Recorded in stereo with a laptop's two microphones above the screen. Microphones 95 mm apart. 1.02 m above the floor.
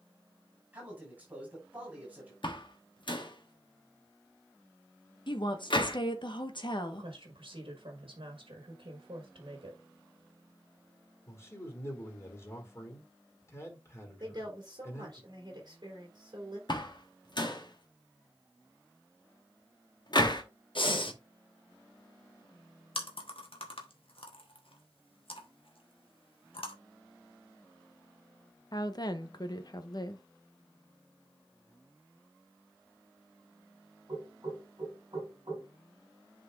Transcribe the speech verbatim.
Hamilton exposed the folly of such a... He wants to stay at the hotel. The question proceeded from his master, who came forth to make it. While she was nibbling at his offering, Tad patted They her dealt with so much, and they had experienced so little. How then could it have lived?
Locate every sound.
0.7 s a man speaking: 20° right (ahead or behind), 5.5 m
2.4 s a door slam: 60° left (ahead or behind), 0.9 m
5.3 s a woman speaking: 60° left (ahead or behind), 1.1 m
6.9 s a woman speaking: 70° right (ahead or behind), 1.7 m
11.3 s a man speaking: 30° left (ahead or behind), 3 m
14.2 s a woman speaking: 50° right (ahead or behind), 3.5 m
16.7 s a door slam: 50° left (ahead or behind), 0.9 m
20.8 s breathing: 65° left (ahead or behind), 1.0 m
22.9 s chewing: 75° left (ahead or behind), 1.2 m
28.7 s a woman speaking: 45° left (ahead or behind), 0.8 m
34.1 s knocking: 40° right (ahead or behind), 5.5 m